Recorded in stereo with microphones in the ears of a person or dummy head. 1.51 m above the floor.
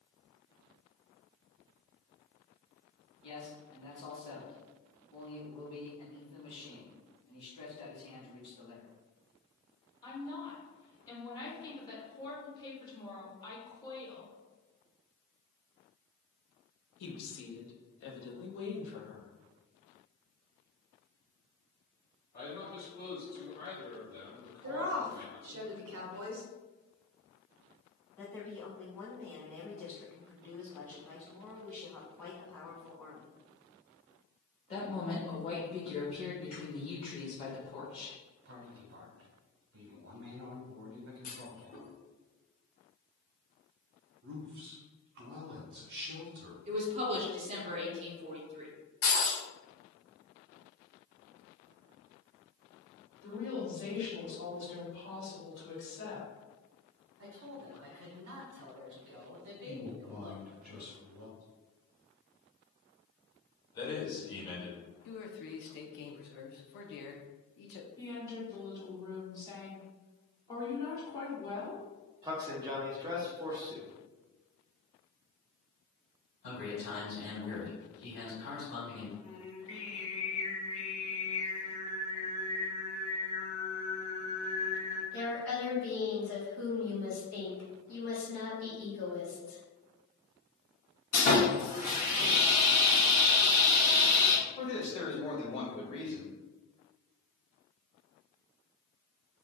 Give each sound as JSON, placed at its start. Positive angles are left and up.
{"t": 3.2, "sound": "a man speaking", "side_deg": 30, "distance_m": 1.0}
{"t": 10.0, "sound": "a woman speaking", "side_deg": 25, "distance_m": 1.2}
{"t": 17.0, "sound": "a woman speaking", "side_deg": 65, "distance_m": 0.8}
{"t": 22.3, "sound": "a man speaking", "side_deg": 55, "distance_m": 1.2}
{"t": 24.6, "sound": "a woman speaking", "side_deg": -75, "distance_m": 0.7}
{"t": 28.2, "sound": "a woman speaking", "side_deg": 10, "distance_m": 0.7}
{"t": 34.7, "sound": "a woman speaking", "side_deg": 35, "distance_m": 0.7}
{"t": 38.5, "sound": "a man speaking", "side_deg": -70, "distance_m": 0.8}
{"t": 41.2, "sound": "a clunk", "side_deg": 45, "distance_m": 0.8}
{"t": 44.2, "sound": "a man speaking", "side_deg": -55, "distance_m": 0.6}
{"t": 46.7, "sound": "a woman speaking", "side_deg": -30, "distance_m": 0.5}
{"t": 49.0, "sound": "breaking glass", "side_deg": 55, "distance_m": 1.3}
{"t": 53.2, "sound": "a woman speaking", "side_deg": 75, "distance_m": 1.5}
{"t": 57.2, "sound": "a man speaking", "side_deg": -70, "distance_m": 0.7}
{"t": 59.6, "sound": "a man speaking", "side_deg": 5, "distance_m": 1.3}
{"t": 63.7, "sound": "a man speaking", "side_deg": 25, "distance_m": 1.2}
{"t": 65.0, "sound": "a man speaking", "side_deg": 55, "distance_m": 0.6}
{"t": 68.0, "sound": "a woman speaking", "side_deg": 20, "distance_m": 1.0}
{"t": 72.2, "sound": "a man speaking", "side_deg": -20, "distance_m": 0.6}
{"t": 76.4, "sound": "a man speaking", "side_deg": 80, "distance_m": 1.7}
{"t": 79.2, "sound": "singing", "side_deg": 35, "distance_m": 0.8}
{"t": 85.1, "sound": "a woman speaking", "side_deg": 75, "distance_m": 1.3}
{"t": 91.1, "sound": "sawing", "side_deg": 50, "distance_m": 1.0}
{"t": 94.6, "sound": "a man speaking", "side_deg": 30, "distance_m": 0.8}